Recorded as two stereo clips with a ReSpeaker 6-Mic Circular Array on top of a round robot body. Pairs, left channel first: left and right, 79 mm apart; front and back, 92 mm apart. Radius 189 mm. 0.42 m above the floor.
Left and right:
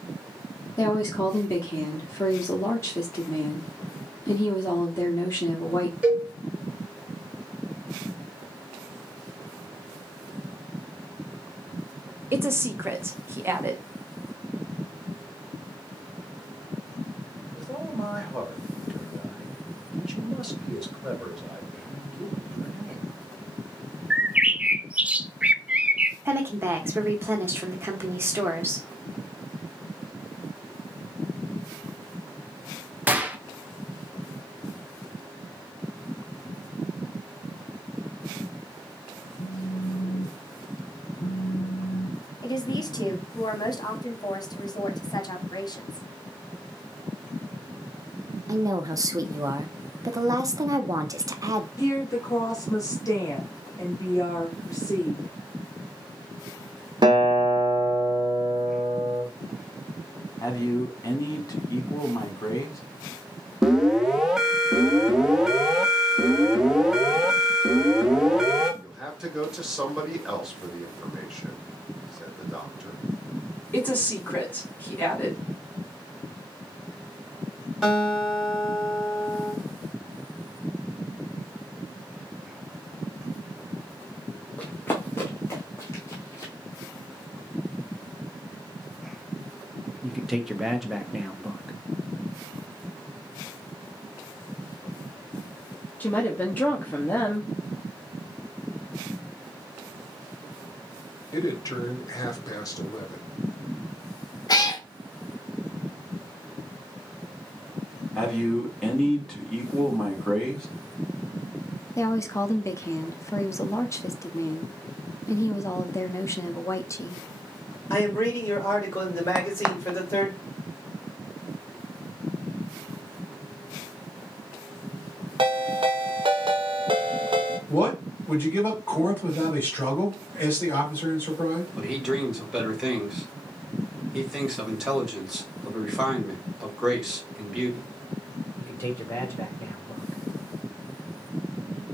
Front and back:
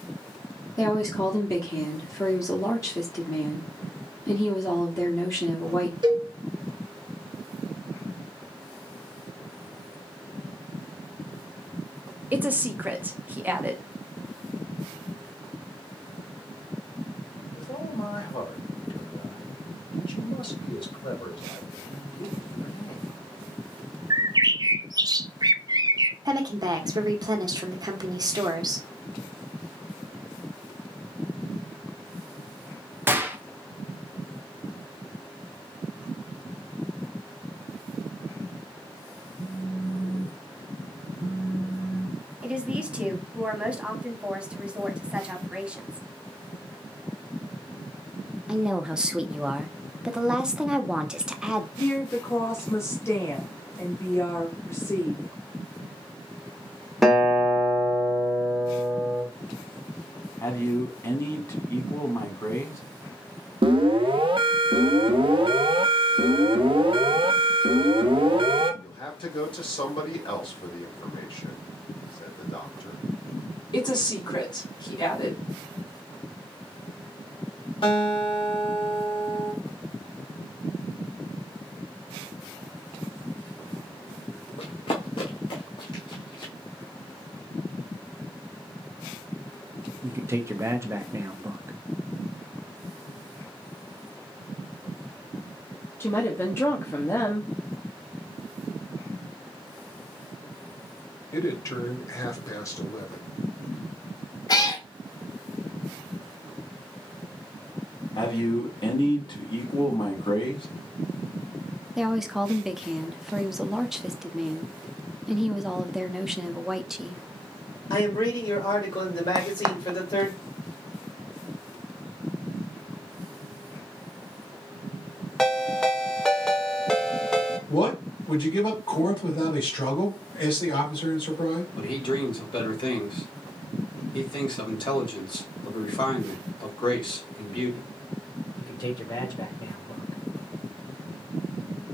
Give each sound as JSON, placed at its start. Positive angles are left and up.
{"t": 0.8, "sound": "a woman speaking", "azimuth_deg": 45, "distance_m": 1.4}
{"t": 6.0, "sound": "a cowbell", "azimuth_deg": -160, "distance_m": 1.4}
{"t": 12.3, "sound": "a woman speaking", "azimuth_deg": -120, "distance_m": 1.1}
{"t": 17.5, "sound": "a man speaking", "azimuth_deg": 0, "distance_m": 2.5}
{"t": 24.1, "sound": "a bird", "azimuth_deg": -160, "distance_m": 0.5}
{"t": 26.2, "sound": "a woman speaking", "azimuth_deg": -145, "distance_m": 1.2}
{"t": 33.1, "sound": "a gunshot", "azimuth_deg": -135, "distance_m": 0.9}
{"t": 39.4, "sound": "a phone buzzing", "azimuth_deg": 95, "distance_m": 0.8}
{"t": 42.4, "sound": "a woman speaking", "azimuth_deg": 105, "distance_m": 1.2}
{"t": 48.5, "sound": "a woman speaking", "azimuth_deg": -100, "distance_m": 0.9}
{"t": 51.8, "sound": "a woman speaking", "azimuth_deg": 55, "distance_m": 1.5}
{"t": 57.0, "sound": "a guitar", "azimuth_deg": -90, "distance_m": 1.5}
{"t": 60.4, "sound": "a man speaking", "azimuth_deg": 55, "distance_m": 2.0}
{"t": 63.6, "sound": "an alarm", "azimuth_deg": -170, "distance_m": 0.9}
{"t": 68.8, "sound": "a man speaking", "azimuth_deg": -5, "distance_m": 3.0}
{"t": 73.7, "sound": "a woman speaking", "azimuth_deg": 25, "distance_m": 2.0}
{"t": 77.8, "sound": "a guitar", "azimuth_deg": -5, "distance_m": 2.5}
{"t": 84.6, "sound": "running footsteps", "azimuth_deg": 15, "distance_m": 0.5}
{"t": 90.0, "sound": "a man speaking", "azimuth_deg": -175, "distance_m": 0.8}
{"t": 96.0, "sound": "a woman speaking", "azimuth_deg": 40, "distance_m": 1.2}
{"t": 101.3, "sound": "a man speaking", "azimuth_deg": 50, "distance_m": 1.6}
{"t": 104.5, "sound": "a cat meowing", "azimuth_deg": 50, "distance_m": 0.6}
{"t": 108.2, "sound": "a man speaking", "azimuth_deg": 10, "distance_m": 2.0}
{"t": 112.0, "sound": "a woman speaking", "azimuth_deg": 100, "distance_m": 0.8}
{"t": 117.9, "sound": "a man speaking", "azimuth_deg": 35, "distance_m": 2.5}
{"t": 119.3, "sound": "a crack", "azimuth_deg": -165, "distance_m": 0.9}
{"t": 125.4, "sound": "a ringtone", "azimuth_deg": -85, "distance_m": 0.7}
{"t": 127.7, "sound": "a man speaking", "azimuth_deg": 30, "distance_m": 2.5}
{"t": 131.8, "sound": "a man speaking", "azimuth_deg": -5, "distance_m": 2.5}
{"t": 138.6, "sound": "a man speaking", "azimuth_deg": 30, "distance_m": 2.5}